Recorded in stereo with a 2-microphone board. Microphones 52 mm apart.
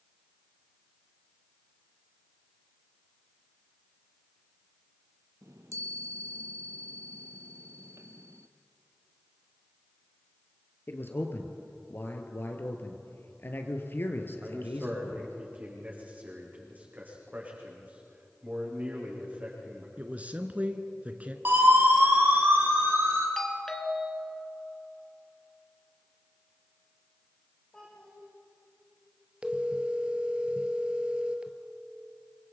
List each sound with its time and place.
5.4 s a chime: 75° right (ahead or behind), 1.1 m
10.9 s a man speaking: 45° left (ahead or behind), 2.5 m
14.4 s a man speaking: 30° right (ahead or behind), 7 m
20.0 s a man speaking: 30° right (ahead or behind), 1.4 m
21.4 s a siren: 45° right (ahead or behind), 7 m; by 23.3 s 60° right (ahead or behind), 8 m
23.4 s a doorbell: 10° left (ahead or behind), 1.9 m
27.7 s a child speaking: 15° left (ahead or behind), 5.5 m
29.4 s a phone ringing: 20° right (ahead or behind), 1.3 m